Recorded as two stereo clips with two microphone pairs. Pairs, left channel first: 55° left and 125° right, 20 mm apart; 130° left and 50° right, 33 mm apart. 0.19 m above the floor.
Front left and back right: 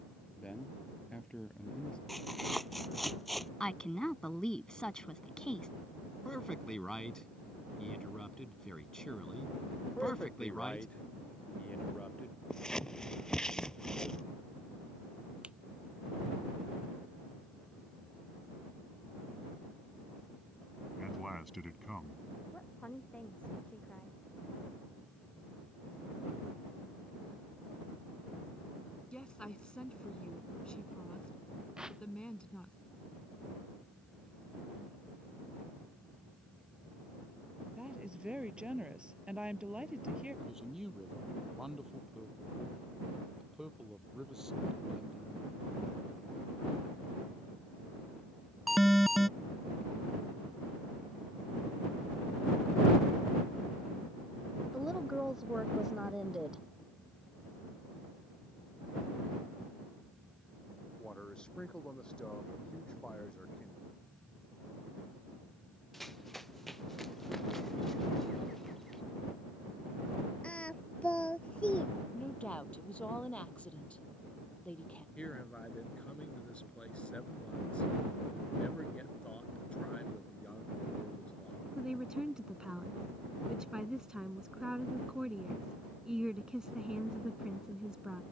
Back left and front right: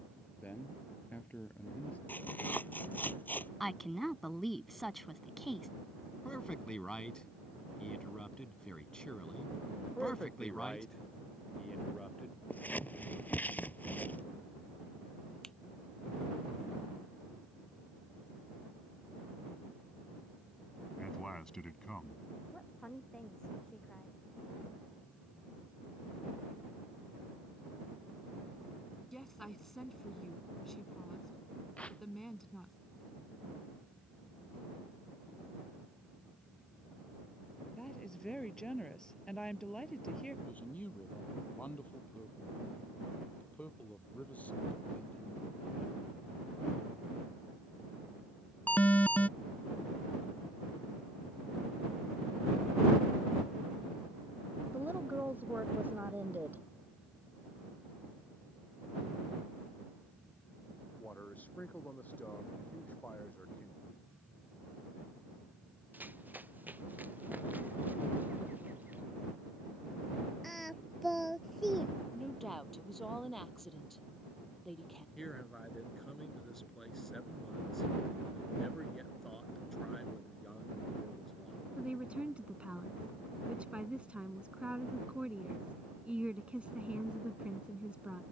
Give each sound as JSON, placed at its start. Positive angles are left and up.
{"t": 0.4, "sound": "a man speaking", "azimuth_deg": 100}
{"t": 2.1, "sound": "tearing paper", "azimuth_deg": 140}
{"t": 3.6, "sound": "a woman speaking", "azimuth_deg": 50}
{"t": 6.2, "sound": "a man speaking", "azimuth_deg": 90}
{"t": 10.0, "sound": "a man speaking", "azimuth_deg": 55}
{"t": 12.5, "sound": "scissors", "azimuth_deg": 110}
{"t": 15.4, "sound": "a finger snap", "azimuth_deg": -155}
{"t": 21.0, "sound": "a man speaking", "azimuth_deg": 155}
{"t": 22.5, "sound": "a woman speaking", "azimuth_deg": 65}
{"t": 29.1, "sound": "a woman speaking", "azimuth_deg": 55}
{"t": 31.8, "sound": "tearing paper", "azimuth_deg": 180}
{"t": 37.8, "sound": "a woman speaking", "azimuth_deg": -160}
{"t": 40.5, "sound": "a man speaking", "azimuth_deg": 165}
{"t": 48.7, "sound": "an alarm", "azimuth_deg": 145}
{"t": 54.7, "sound": "a woman speaking", "azimuth_deg": -60}
{"t": 61.0, "sound": "a man speaking", "azimuth_deg": 100}
{"t": 65.9, "sound": "running footsteps", "azimuth_deg": -30}
{"t": 70.4, "sound": "singing", "azimuth_deg": 45}
{"t": 72.1, "sound": "a woman speaking", "azimuth_deg": 50}
{"t": 75.2, "sound": "a man speaking", "azimuth_deg": 50}
{"t": 81.8, "sound": "a woman speaking", "azimuth_deg": -85}